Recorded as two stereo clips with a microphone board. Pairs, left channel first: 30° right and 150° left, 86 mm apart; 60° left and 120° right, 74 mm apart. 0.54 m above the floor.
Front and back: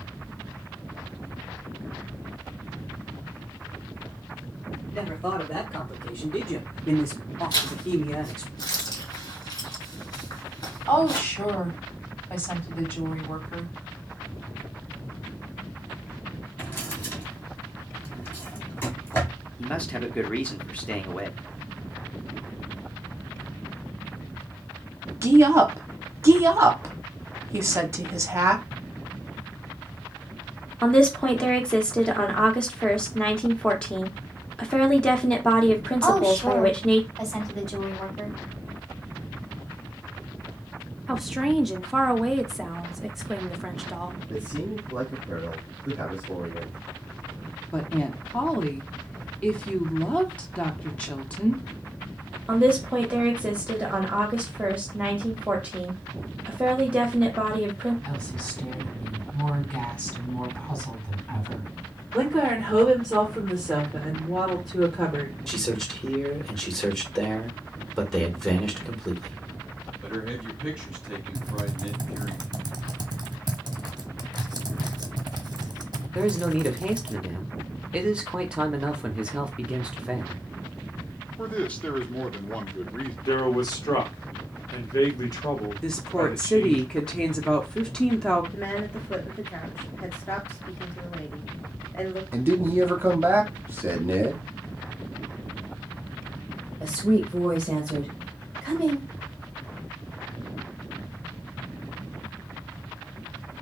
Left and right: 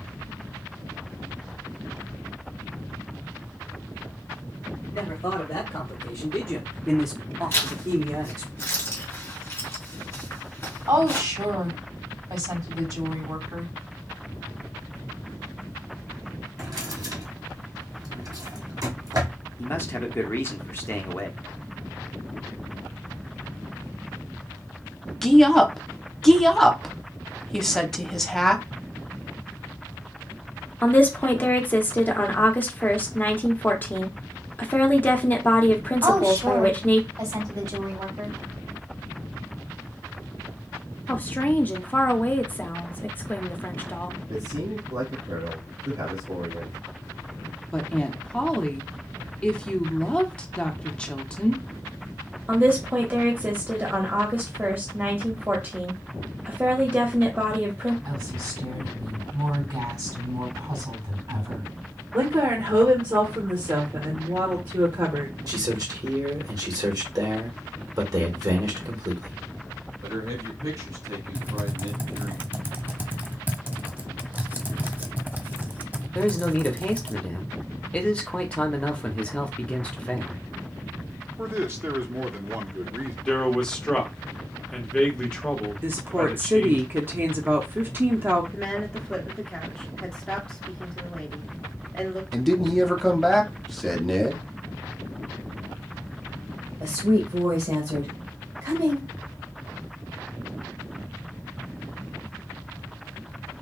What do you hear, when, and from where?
4.9 s a man speaking: 45° left, 2 m; by 8.5 s 110° right, 1.6 m
7.5 s a zipper: 10° left, 1.8 m
10.9 s a woman speaking: 95° right, 2.5 m
16.6 s a drawer: 95° right, 1.7 m
19.6 s a man speaking: 35° left, 0.8 m
25.2 s a woman speaking: 145° left, 0.7 m
30.8 s a woman speaking: 35° left, 0.9 m
36.0 s a woman speaking: 115° right, 2.5 m
41.1 s a woman speaking: 65° left, 0.6 m
44.3 s a man speaking: 140° right, 2 m
47.7 s a woman speaking: 15° left, 0.8 m
52.5 s a woman speaking: 150° right, 1.0 m
58.0 s a woman speaking: 105° right, 3 m
62.1 s a woman speaking: 120° right, 1.3 m
65.5 s a man speaking: 115° right, 1.5 m
70.0 s a man speaking: 130° right, 2 m
71.3 s typing on a keyboard: straight behind, 0.6 m
76.1 s a man speaking: 100° left, 0.7 m
81.4 s a man speaking: 95° right, 1.0 m
83.2 s a man speaking: 15° right, 1.2 m
85.8 s a woman speaking: 105° right, 0.7 m
88.5 s a woman speaking: 10° right, 1.2 m
92.3 s a man speaking: 145° left, 0.8 m
96.8 s a woman speaking: 135° right, 1.5 m